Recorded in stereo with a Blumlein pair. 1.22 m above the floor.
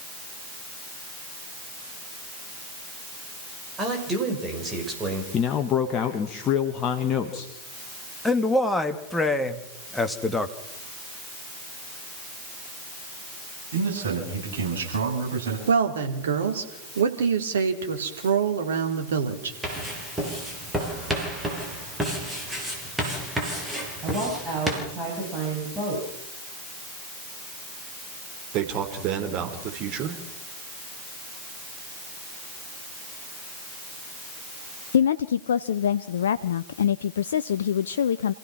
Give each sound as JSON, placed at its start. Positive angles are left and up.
{"t": 3.8, "sound": "a man speaking", "azimuth_deg": -15, "distance_m": 6.5}
{"t": 5.3, "sound": "a man speaking", "azimuth_deg": 25, "distance_m": 1.7}
{"t": 8.2, "sound": "a man speaking", "azimuth_deg": 5, "distance_m": 2.0}
{"t": 13.7, "sound": "a man speaking", "azimuth_deg": -60, "distance_m": 9.0}
{"t": 15.7, "sound": "a woman speaking", "azimuth_deg": -60, "distance_m": 3.0}
{"t": 19.6, "sound": "writing", "azimuth_deg": -10, "distance_m": 6.0}
{"t": 24.0, "sound": "a woman speaking", "azimuth_deg": -15, "distance_m": 8.0}
{"t": 28.5, "sound": "a man speaking", "azimuth_deg": -40, "distance_m": 4.0}
{"t": 34.9, "sound": "a woman speaking", "azimuth_deg": 65, "distance_m": 0.6}